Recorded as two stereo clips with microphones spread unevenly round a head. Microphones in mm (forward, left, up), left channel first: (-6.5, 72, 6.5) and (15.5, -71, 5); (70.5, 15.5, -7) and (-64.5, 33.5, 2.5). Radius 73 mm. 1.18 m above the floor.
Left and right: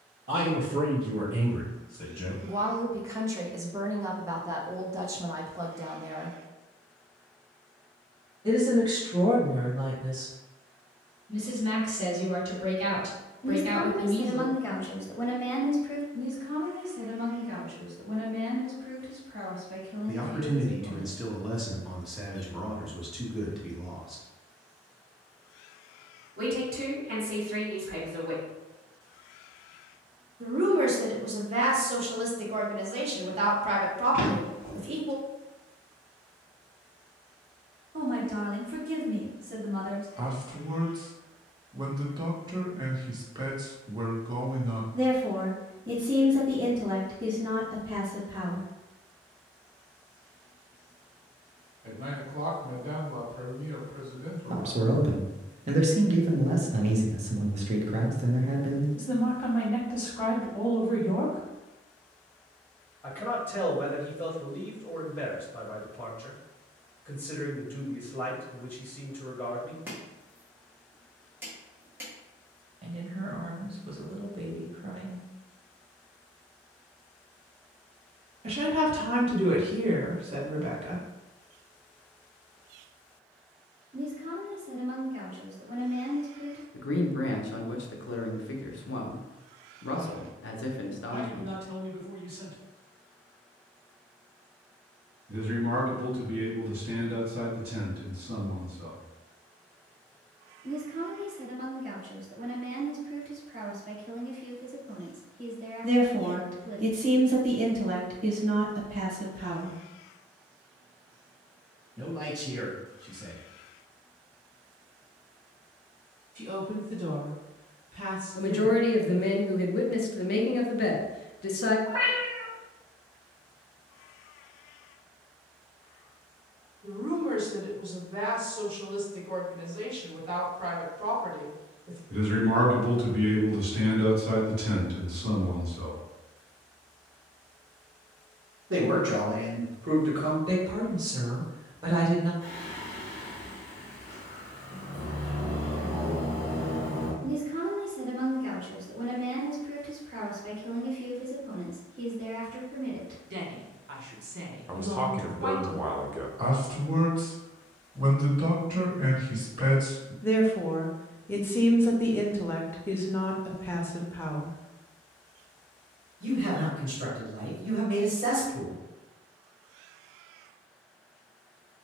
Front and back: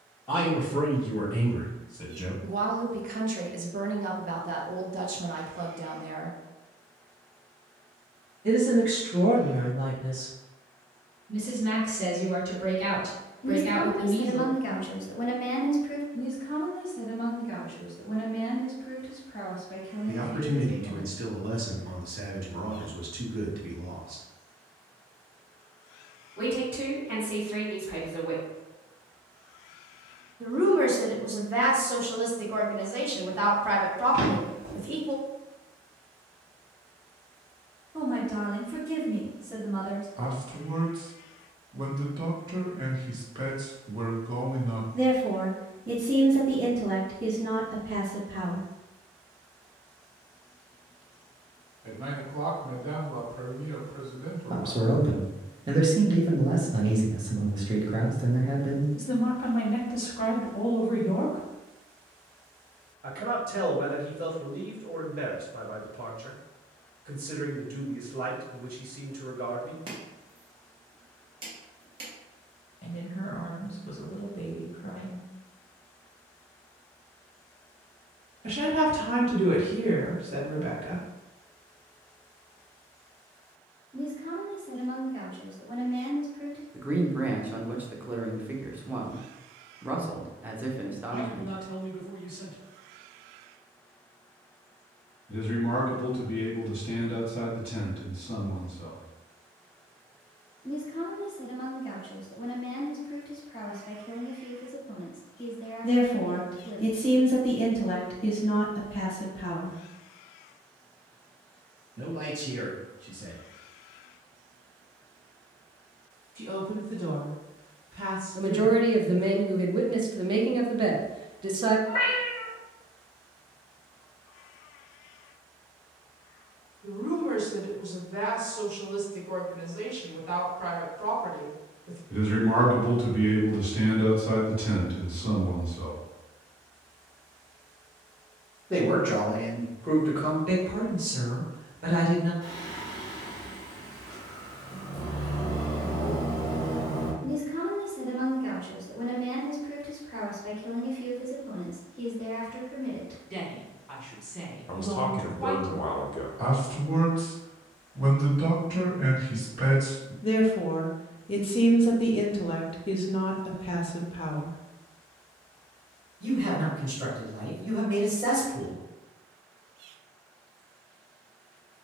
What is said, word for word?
I am afraid you are angry, said Joe. Guadalupe country is burning up about that old Dutchman I plugged down there. It is an extraordinary likeness. Missus Max says you are to break out. Break out with the measles. Monkey gauchos that when a man has proved These commonly say to monkey gauchos that when a man has proved his prowess by killing the opportunity to instill a lesson on the savage Moroccans was too good to be lost. We take two and see three newspapers a week. The rumor said it was a vast socialistic organization without private property, with equal... Oh, my darling, forgive me, said the mother. Afterwards, when the doctor and his pets were going on... Therefore, it seems that the intellect is not a passive power. At nine o'clock, Madame La Premier Presidente... Shops were open, and there seemed even less uneasiness among the street crowds than there had been. Is the mark on my neck described all over York? I cannot tell whether he felt relieved or embarrassed by my departure, considering the dubious light in which he seemed to regard me. And in her arms was a little baby crying. I shan't have time to do it here, said Rebecca. It is commonly said among gauchos that when a man is proved... The green branch on which the glittering figure swung rustled as if in astonishment. Why did you not tell me before you sent her? It is remarkable to be able to stand outside the tent and sun oneself. It is commonly said among the gauchos that when a man has proved his prowess by killing a few of his opponents, he is thereafter... Therefore, it seems that the intellect is not a passive power. No lights here, she said. She opened the door, passed... The majority of the men who had witnessed the making of the bed decided... The rumors that it was a vast socialistic organization without private property. It is remarkable to be able to stand outside the tent and sun oneself. They were jolly and proved to come... Beg pardon, sir, but I did not... It is commonly said among the gauchos that when a man has proved his prowess by killing a few of his opponents, he is thereafter permitted. Danny. I should say. I was talking to Burns a while ago. Afterwards, when the doctor and his pets... Therefore, it seems that the intellect is not a passive power. You have not constructed life, you have made a cesspool.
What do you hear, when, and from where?
0.3 s a man speaking: 75° right, 1.3 m; by 2.3 s 55° left, 1.0 m
2.4 s a woman speaking: 150° right, 0.5 m
8.4 s a woman speaking: 140° right, 1.3 m
11.3 s a woman speaking: 130° right, 1.7 m
13.4 s a woman speaking: 25° left, 0.6 m
16.1 s a woman speaking: 70° right, 1.0 m
20.1 s a man speaking: 170° right, 0.8 m
26.4 s a woman speaking: 105° right, 1.2 m
30.4 s a woman speaking: 115° right, 0.7 m
34.1 s a drawer: 160° right, 1.2 m
37.9 s a woman speaking: 115° right, 1.3 m
40.2 s a man speaking: 130° right, 0.7 m
44.9 s a woman speaking: 145° right, 1.3 m
51.8 s a man speaking: 120° right, 1.8 m
54.5 s a man speaking: 125° right, 0.6 m
59.0 s a woman speaking: 35° left, 0.7 m
63.0 s a man speaking: 175° left, 1.1 m
69.9 s chopping: 155° right, 0.7 m
72.8 s a woman speaking: 40° right, 0.7 m
78.4 s a woman speaking: 135° right, 0.9 m
83.9 s a woman speaking: 125° right, 1.0 m
86.7 s a man speaking: 95° left, 0.6 m
91.1 s a man speaking: 100° right, 1.4 m
95.3 s a man speaking: 80° right, 1.6 m
100.6 s a woman speaking: 60° right, 0.9 m
105.8 s a woman speaking: 55° right, 0.9 m
112.0 s a man speaking: 145° right, 1.3 m
116.3 s a woman speaking: 120° right, 1.8 m
118.3 s a woman speaking: 115° left, 0.5 m
121.9 s a cat meowing: 25° right, 0.9 m
126.8 s a woman speaking: 140° right, 1.0 m
132.1 s a man speaking: 105° right, 1.1 m
138.7 s a man speaking: 90° right, 1.0 m
140.5 s a woman speaking: 145° right, 1.0 m
142.4 s singing: 40° left, 1.1 m
147.2 s a woman speaking: 115° right, 1.6 m
153.3 s a woman speaking: 95° right, 0.8 m
154.7 s a man speaking: 15° right, 0.5 m
156.4 s a man speaking: 125° right, 1.7 m
160.2 s a woman speaking: 25° left, 0.5 m
166.2 s a man speaking: 120° right, 1.7 m